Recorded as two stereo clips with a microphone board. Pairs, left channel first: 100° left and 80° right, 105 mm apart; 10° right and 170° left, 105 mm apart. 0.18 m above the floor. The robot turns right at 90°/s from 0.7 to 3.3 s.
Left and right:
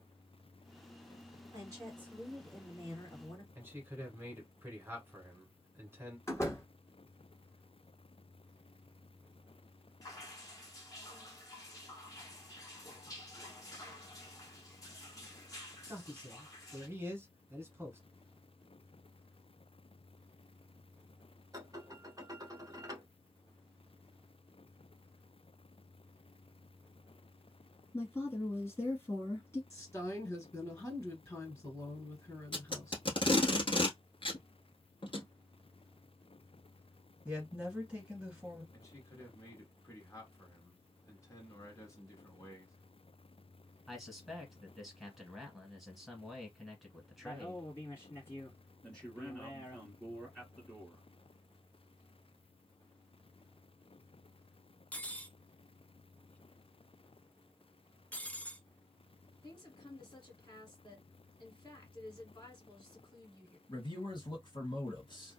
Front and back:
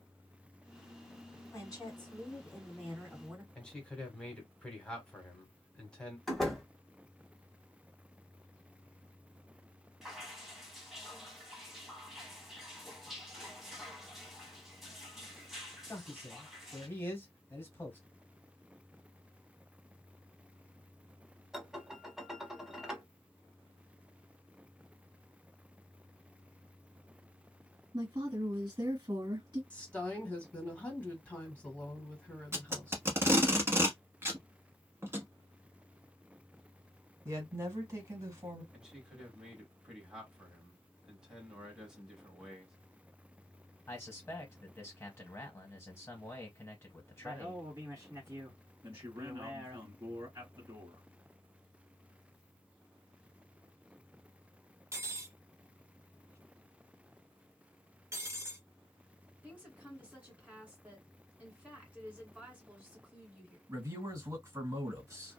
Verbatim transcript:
Planchette saluted in the manner of one of... And she could have made it pretty hot for him. Intent... Saki said, "There he is, at his post." My father was therefore... Stein has been a hundred times alone with her in the house. He had never taken the form of... And she could have made it pretty hot for him, in ten or a dozen different ways. I suspect that this Captain Ratlin is in some way connected with the train. Oh, will be my nephew. Then she ran out and found Gore at the door. Things have come to such a pass that, in fact, it is advisable to seclude you here. Reviewers look for motives.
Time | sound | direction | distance
1.5 | a woman speaking | 60° right | 1.9 m
3.5 | a man speaking | 80° right | 1.2 m
6.3 | a door slam | 75° left | 0.9 m
10.0 | dripping | 85° left | 1.1 m
15.9 | a man speaking | 50° right | 1.2 m
21.5 | dishes clattering | 105° right | 0.9 m
27.9 | a woman speaking | 150° left | 1.5 m
29.7 | a woman speaking | 60° left | 1.5 m
32.5 | tape being pulled | 110° left | 1.0 m
37.2 | a woman speaking | 150° right | 1.7 m
38.7 | a man speaking | 95° left | 1.3 m
43.9 | a man speaking | 10° left | 1.1 m
47.2 | a man speaking | 145° left | 1.9 m
48.8 | a man speaking | 170° right | 1.2 m
54.9 | cutlery clinking | 155° left | 0.6 m
59.4 | a woman speaking | 100° left | 1.7 m
63.7 | a man speaking | 115° left | 1.9 m